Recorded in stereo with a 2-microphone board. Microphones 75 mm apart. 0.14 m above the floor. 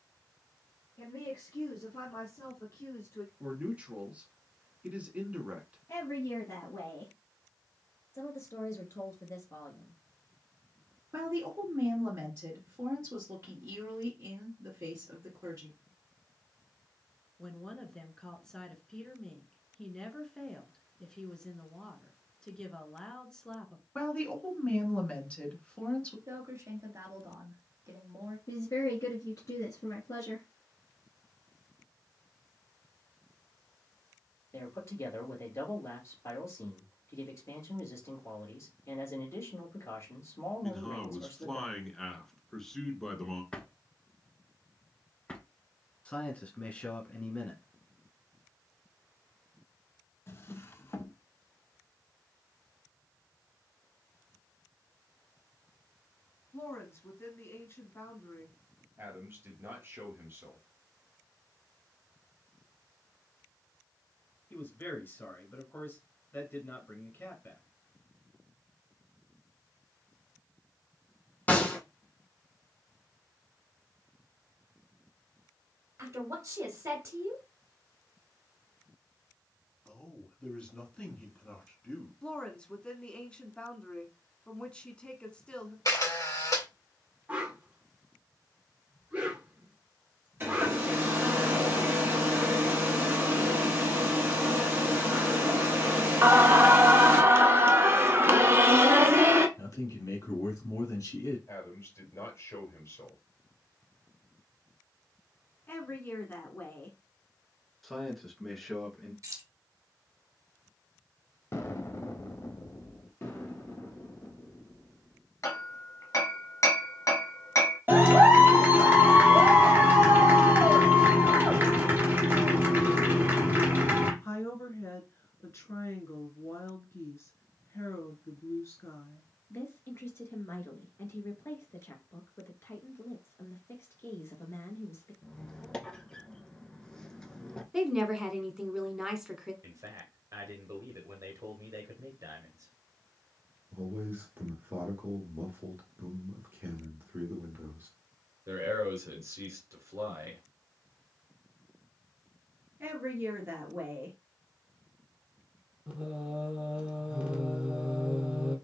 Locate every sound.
1.0 s a woman speaking: 55° left (ahead or behind), 2 m; by 3.3 s 35° left (ahead or behind), 1.3 m
3.4 s a man speaking: 20° right (ahead or behind), 1.3 m
5.9 s a woman speaking: 40° left (ahead or behind), 3 m
8.1 s a woman speaking: 45° left (ahead or behind), 1.8 m
11.1 s a woman speaking: 40° right (ahead or behind), 1.8 m
17.4 s a woman speaking: 10° left (ahead or behind), 1.4 m
23.9 s a woman speaking: 20° left (ahead or behind), 1.8 m
26.3 s a woman speaking: 45° right (ahead or behind), 1.6 m
28.5 s a woman speaking: 50° left (ahead or behind), 2.5 m
34.5 s a man speaking: 45° left (ahead or behind), 2.5 m
40.6 s a man speaking: 5° left (ahead or behind), 1.4 m
43.5 s a drawer: 15° left (ahead or behind), 1.0 m
46.0 s a man speaking: 20° left (ahead or behind), 1.4 m
50.3 s a drawer: 35° left (ahead or behind), 0.7 m
56.5 s a woman speaking: 40° left (ahead or behind), 1.7 m
59.0 s a man speaking: 35° right (ahead or behind), 2.5 m
64.5 s a man speaking: 35° left (ahead or behind), 1.7 m
71.5 s a gunshot: 25° left (ahead or behind), 1.2 m
76.0 s a woman speaking: 40° right (ahead or behind), 2.0 m
79.8 s a man speaking: 15° left (ahead or behind), 1.8 m
82.2 s a woman speaking: 15° left (ahead or behind), 1.0 m
85.8 s a camera shutter: 55° left (ahead or behind), 3 m
87.3 s a whoosh: 20° right (ahead or behind), 1.8 m
90.4 s a hair dryer: 30° right (ahead or behind), 2 m
96.2 s singing: 35° right (ahead or behind), 0.7 m
99.6 s a man speaking: 55° left (ahead or behind), 3 m
101.5 s a man speaking: 45° left (ahead or behind), 3 m
105.7 s a woman speaking: 30° left (ahead or behind), 1.2 m
107.8 s a man speaking: centre (ahead or behind), 1.5 m
109.2 s keys jangling: 45° right (ahead or behind), 1.3 m
111.5 s an explosion: 40° left (ahead or behind), 0.9 m
113.2 s an explosion: 40° left (ahead or behind), 2.5 m
115.4 s hammering: 45° left (ahead or behind), 1.7 m
117.9 s a clap: 30° right (ahead or behind), 2.5 m
124.2 s a woman speaking: 40° left (ahead or behind), 2 m
129.5 s a woman speaking: 40° left (ahead or behind), 1.9 m
135.2 s a squeak: 10° left (ahead or behind), 0.7 m
137.7 s a woman speaking: 10° right (ahead or behind), 1.1 m
139.6 s a man speaking: 50° right (ahead or behind), 1.8 m
143.7 s a man speaking: 30° right (ahead or behind), 2.5 m
148.5 s a man speaking: 45° right (ahead or behind), 2 m
152.8 s a woman speaking: 35° right (ahead or behind), 1.9 m
155.9 s singing: 15° right (ahead or behind), 1.8 m